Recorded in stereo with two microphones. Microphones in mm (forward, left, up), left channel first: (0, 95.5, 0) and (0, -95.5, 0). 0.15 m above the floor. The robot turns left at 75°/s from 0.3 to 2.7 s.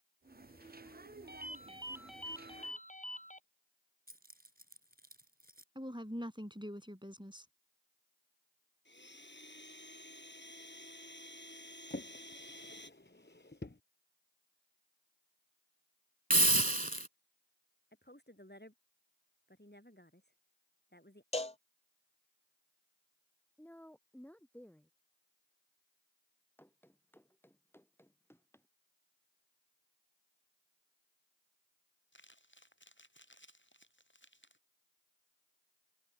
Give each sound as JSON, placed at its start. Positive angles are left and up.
{"t": 1.3, "sound": "a ringtone", "azimuth_deg": -115}
{"t": 4.1, "sound": "keys jangling", "side_deg": -50}
{"t": 5.8, "sound": "a woman speaking", "side_deg": -25}
{"t": 8.8, "sound": "a blender", "side_deg": 70}
{"t": 11.9, "sound": "a drawer", "side_deg": 65}
{"t": 16.3, "sound": "a hiss", "side_deg": -45}
{"t": 17.9, "sound": "a woman speaking", "side_deg": 60}
{"t": 21.3, "sound": "a cowbell", "side_deg": 35}
{"t": 23.6, "sound": "a woman speaking", "side_deg": 10}
{"t": 26.6, "sound": "running footsteps", "side_deg": 10}
{"t": 32.1, "sound": "crumpling", "side_deg": 75}